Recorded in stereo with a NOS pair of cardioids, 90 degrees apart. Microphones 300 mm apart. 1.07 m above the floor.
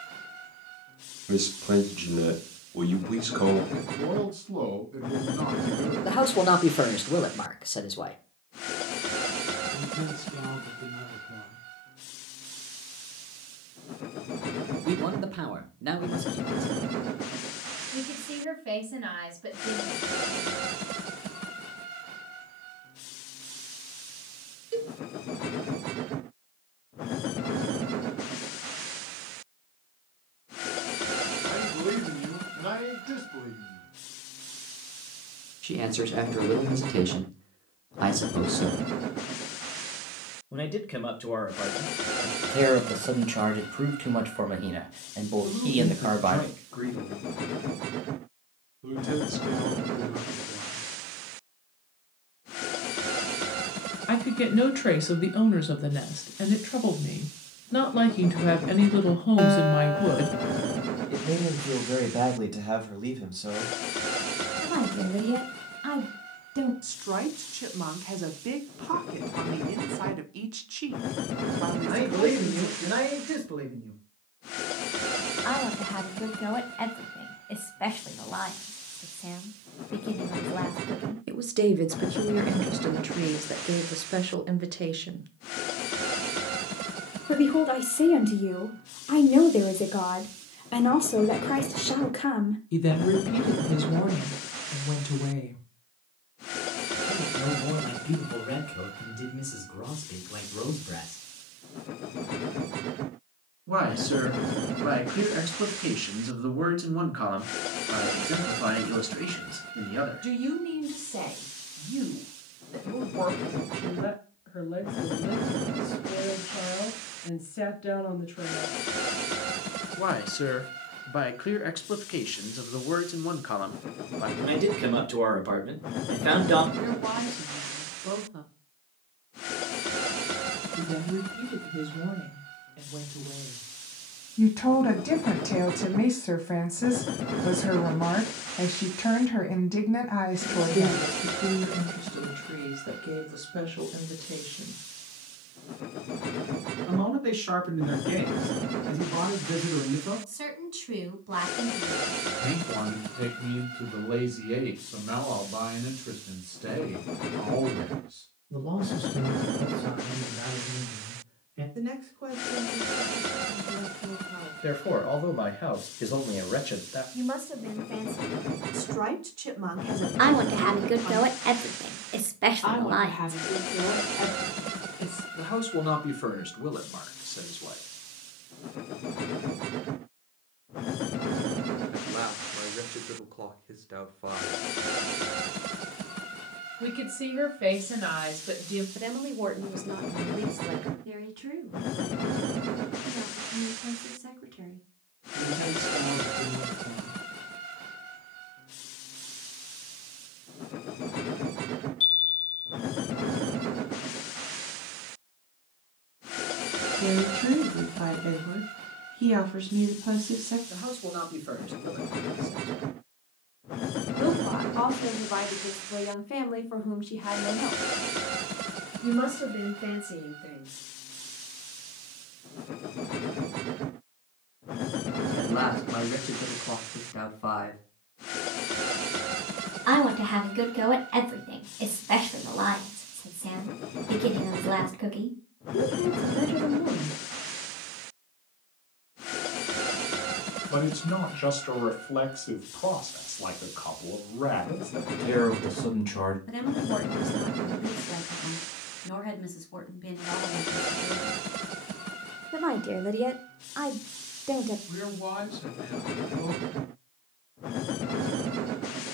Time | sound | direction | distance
1.3 | a man speaking | 60° right | 1.1 m
3.7 | a man speaking | 50° right | 1.1 m
6.0 | a man speaking | 20° left | 0.5 m
9.7 | a man speaking | 70° right | 1.9 m
14.8 | a man speaking | 55° right | 0.6 m
17.9 | a woman speaking | 70° right | 1.5 m
24.7 | a cowbell | 60° right | 0.8 m
31.4 | a man speaking | 70° right | 1.6 m
35.6 | a man speaking | 60° right | 0.8 m
40.5 | a man speaking | 10° left | 0.6 m
42.5 | a man speaking | 25° right | 0.7 m
45.4 | a man speaking | 70° left | 0.7 m
48.8 | a man speaking | 60° right | 0.7 m
54.1 | a woman speaking | 35° left | 0.8 m
59.4 | a guitar | 5° right | 0.7 m
61.1 | a man speaking | 25° right | 0.7 m
64.6 | a woman speaking | 45° right | 1.0 m
66.8 | a woman speaking | 55° right | 0.6 m
71.9 | a man speaking | 50° right | 0.8 m
75.5 | a woman speaking | 5° left | 0.7 m
81.3 | a woman speaking | 35° right | 0.5 m
87.3 | a woman speaking | 20° left | 0.5 m
92.7 | a woman speaking | 65° left | 0.8 m
97.0 | a man speaking | 65° left | 1.1 m
103.7 | a man speaking | 65° right | 1.6 m
110.2 | a woman speaking | 70° right | 1.4 m
113.7 | a woman speaking | 70° left | 1.4 m
120.0 | a man speaking | 55° left | 0.5 m
124.4 | a man speaking | 65° right | 1.1 m
126.7 | a woman speaking | 60° right | 0.6 m
130.8 | a woman speaking | 65° right | 0.8 m
134.4 | a woman speaking | 15° left | 0.7 m
140.4 | a woman speaking | 60° right | 1.1 m
146.9 | a man speaking | 70° right | 1.9 m
150.3 | a woman speaking | 55° right | 1.1 m
152.4 | a man speaking | 60° right | 1.0 m
158.5 | a man speaking | 70° right | 2 m
161.8 | a woman speaking | 55° right | 1.0 m
164.6 | a man speaking | 35° left | 0.7 m
167.1 | a woman speaking | 5° right | 0.7 m
168.7 | a woman speaking | 60° right | 0.9 m
170.2 | a woman speaking | 40° right | 0.5 m
172.6 | a woman speaking | 60° left | 0.9 m
175.4 | a man speaking | 55° left | 0.7 m
181.9 | a man speaking | 40° right | 0.7 m
186.8 | a woman speaking | 70° right | 1.4 m
188.9 | a woman speaking | 30° right | 0.6 m
191.1 | a woman speaking | 70° right | 1.9 m
195.3 | a man speaking | 55° right | 1.1 m
202.0 | a chime | 50° left | 1.1 m
207.0 | a woman speaking | 70° right | 1.5 m
210.7 | a man speaking | 55° right | 1.1 m
214.2 | a woman speaking | 60° left | 0.7 m
219.0 | a woman speaking | 65° right | 1.3 m
225.3 | a man speaking | 60° left | 1.4 m
229.9 | a woman speaking | 65° right | 1.5 m
235.7 | a woman speaking | 70° left | 0.7 m
240.7 | a man speaking | 60° left | 1.0 m
245.1 | a man speaking | 65° left | 1.4 m
246.5 | a woman speaking | 55° left | 1.2 m
252.5 | a woman speaking | 10° right | 0.5 m
254.9 | a woman speaking | 60° left | 1.2 m